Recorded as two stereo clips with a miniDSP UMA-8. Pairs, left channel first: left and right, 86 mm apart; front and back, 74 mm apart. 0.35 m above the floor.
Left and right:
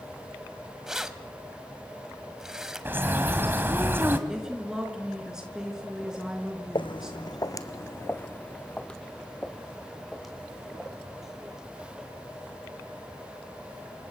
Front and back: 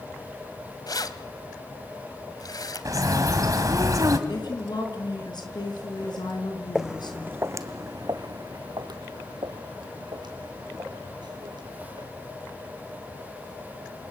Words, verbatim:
If you loved me as faithfully as I love you, Lucy.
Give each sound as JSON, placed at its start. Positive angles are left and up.
{"t": 0.9, "sound": "keys jangling", "azimuth_deg": -5, "distance_m": 1.5}
{"t": 2.9, "sound": "a bird", "azimuth_deg": -150, "distance_m": 2.0}
{"t": 4.3, "sound": "a woman speaking", "azimuth_deg": -5, "distance_m": 5.0}
{"t": 6.8, "sound": "footsteps", "azimuth_deg": 95, "distance_m": 1.2}